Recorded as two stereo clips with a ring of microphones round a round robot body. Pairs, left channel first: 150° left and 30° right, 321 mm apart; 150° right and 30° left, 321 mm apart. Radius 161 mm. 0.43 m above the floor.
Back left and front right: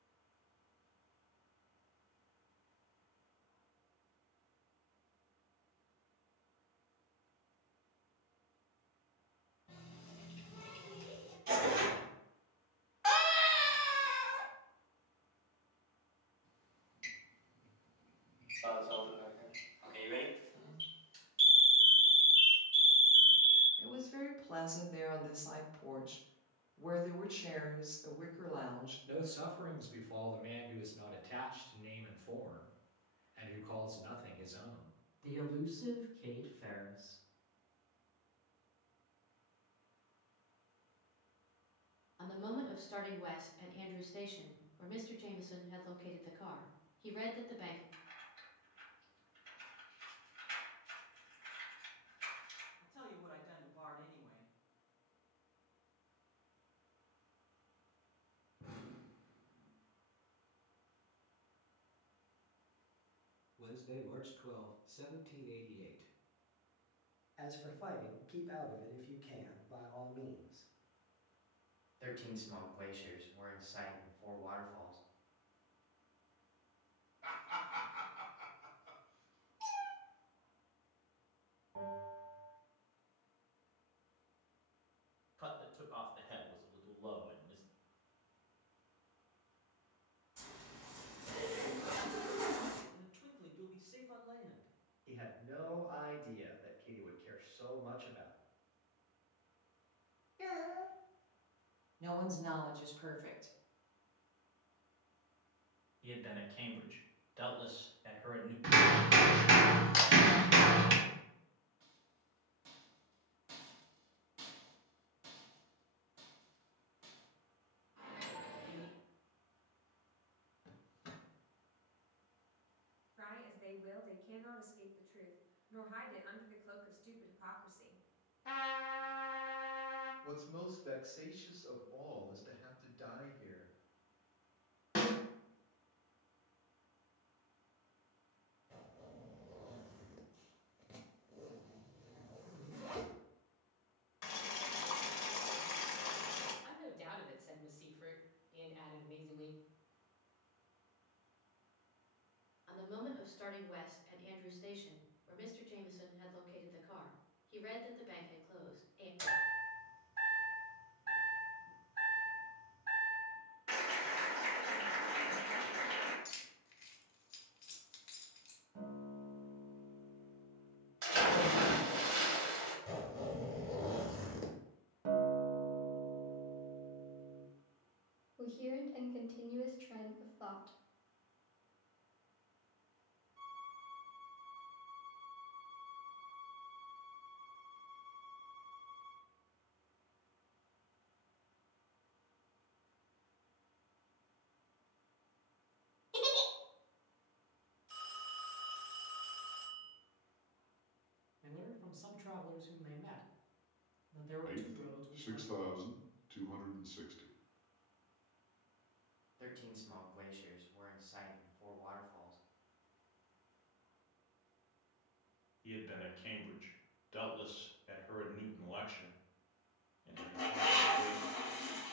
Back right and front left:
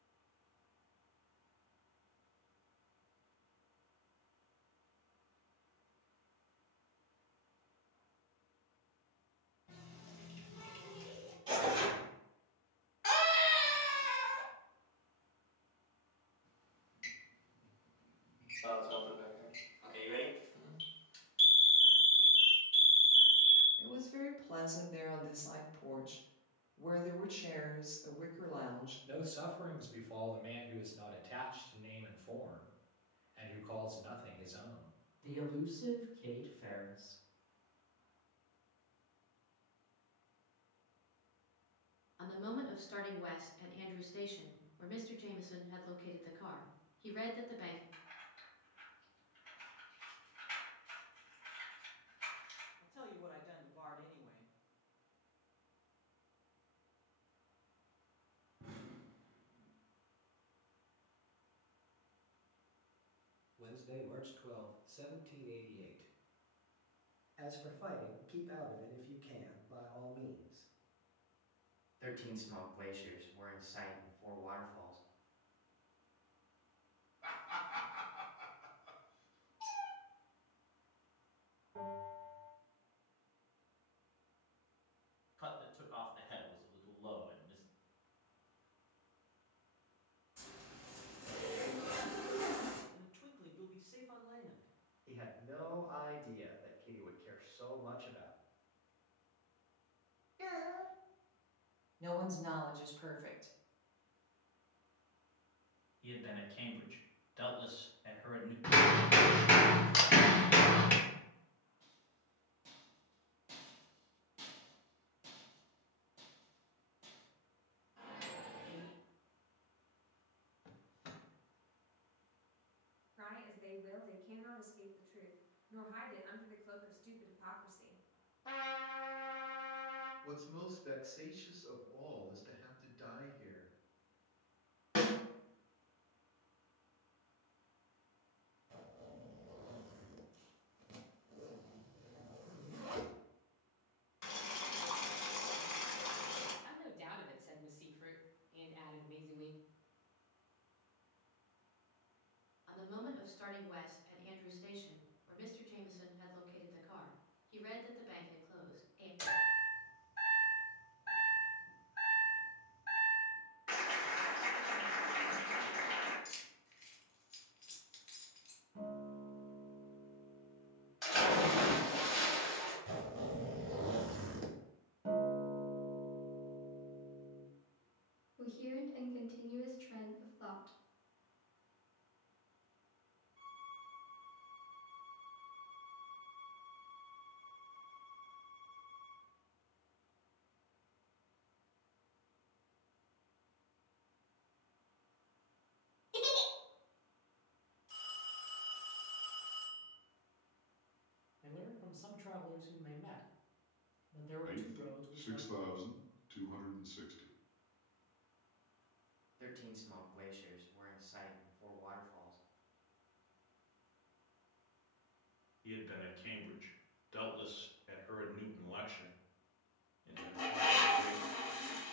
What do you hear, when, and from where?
9.7 s a running tap: 140° right, 1.2 m
11.5 s tearing paper: 30° right, 0.8 m
13.0 s a scream: 120° right, 1.0 m
16.4 s a squeak: 90° right, 1.4 m
18.6 s an alarm: 85° right, 1.9 m
23.8 s a woman speaking: 115° right, 0.9 m
29.1 s a man speaking: 25° right, 0.9 m
35.2 s a woman speaking: 75° right, 2.0 m
42.2 s a woman speaking: 145° right, 0.8 m
47.9 s keys jangling: 65° right, 1.5 m
52.8 s a man speaking: 150° right, 0.9 m
58.6 s an explosion: 70° left, 0.6 m
63.6 s a man speaking: 85° left, 1.0 m
67.4 s a man speaking: 90° left, 1.3 m
72.0 s a man speaking: 95° right, 1.7 m
77.2 s laughter: 50° right, 1.6 m
79.6 s a cat meowing: 75° right, 1.1 m
81.8 s a bell: 20° right, 1.3 m
85.4 s a man speaking: 110° right, 1.4 m
90.4 s a zipper: 50° right, 1.9 m
92.9 s a man speaking: 75° right, 1.1 m
95.1 s a man speaking: 50° right, 1.4 m
100.4 s a child speaking: 65° left, 0.6 m
102.0 s a woman speaking: 45° right, 0.9 m
106.0 s a man speaking: 100° right, 1.4 m
108.6 s hammering: 70° right, 0.6 m
109.9 s a camera shutter: 175° right, 0.5 m
111.8 s a rattle: 35° right, 1.0 m
118.0 s a microwave: 10° right, 1.4 m
120.7 s a drawer: 160° right, 0.5 m
123.2 s a woman speaking: 15° right, 1.3 m
128.4 s a trumpet: 150° left, 0.5 m
130.2 s a man speaking: 60° right, 1.4 m
134.9 s a snare drum: straight behind, 1.3 m
138.7 s a zipper: 55° left, 0.5 m
144.2 s boiling: 170° left, 0.6 m
146.6 s a man speaking: 65° left, 0.9 m
152.7 s a woman speaking: 160° right, 1.4 m
159.2 s a chime: 85° right, 1.8 m
163.7 s a clap: 95° right, 1.4 m
166.2 s keys jangling: 150° left, 0.6 m
168.8 s a guitar: 25° right, 1.3 m
171.0 s a splash: 60° right, 1.1 m
172.9 s a zipper: 75° left, 0.6 m
175.1 s a guitar: 40° right, 0.5 m
178.4 s a woman speaking: 115° right, 1.3 m
183.4 s a violin: 45° right, 1.4 m
196.1 s a giggle: 125° right, 1.5 m
197.9 s a phone ringing: 70° right, 1.7 m
201.4 s a man speaking: 70° right, 1.1 m
204.4 s a man speaking: 125° right, 0.8 m
209.4 s a man speaking: 30° left, 0.8 m
215.6 s a man speaking: 160° right, 0.8 m
220.2 s a bird: 150° right, 0.8 m